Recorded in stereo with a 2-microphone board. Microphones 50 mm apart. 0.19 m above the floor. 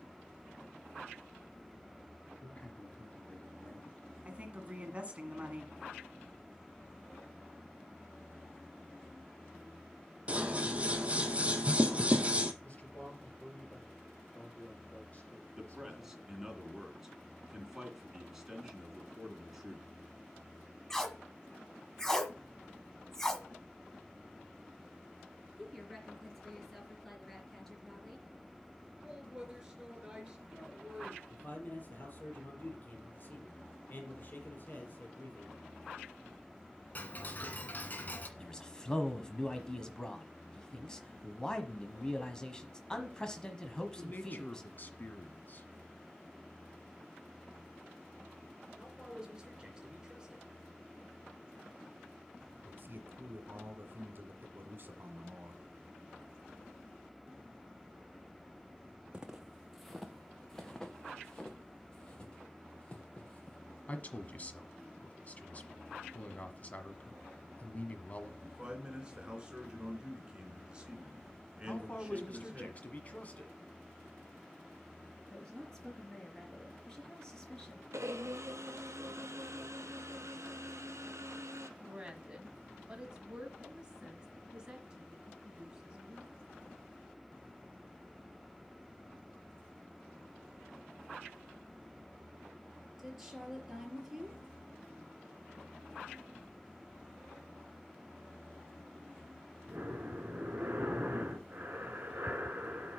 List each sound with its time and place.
2.4 s a man speaking: 30° left (ahead or behind), 2.5 m
4.2 s a woman speaking: 25° right (ahead or behind), 1.6 m
10.3 s scissors: 30° right (ahead or behind), 1.0 m
12.6 s a man speaking: 25° left (ahead or behind), 4 m
15.6 s a man speaking: 10° right (ahead or behind), 2.5 m
20.9 s tape being pulled: 10° left (ahead or behind), 1.3 m
25.6 s a woman speaking: 5° left (ahead or behind), 3.5 m
29.0 s a woman speaking: 10° right (ahead or behind), 3.5 m
31.3 s a man speaking: 40° left (ahead or behind), 4.5 m
37.0 s ticking: 40° left (ahead or behind), 1.4 m
38.4 s a man speaking: 15° left (ahead or behind), 1.1 m
44.0 s a man speaking: 40° left (ahead or behind), 1.4 m
48.8 s a man speaking: 15° right (ahead or behind), 4 m
52.6 s a man speaking: 45° right (ahead or behind), 1.5 m
59.1 s footsteps: 20° right (ahead or behind), 0.8 m; by 63.6 s 25° left (ahead or behind), 4 m
63.9 s a man speaking: 35° left (ahead or behind), 1.3 m
68.4 s a man speaking: 20° right (ahead or behind), 3 m
71.7 s a man speaking: 35° left (ahead or behind), 1.7 m
75.3 s a woman speaking: 10° left (ahead or behind), 4 m
77.9 s a blender: 85° right, 0.8 m
81.8 s a woman speaking: 20° right (ahead or behind), 1.6 m
92.9 s a woman speaking: 5° right (ahead or behind), 3.5 m
99.7 s breathing: 45° right (ahead or behind), 1.4 m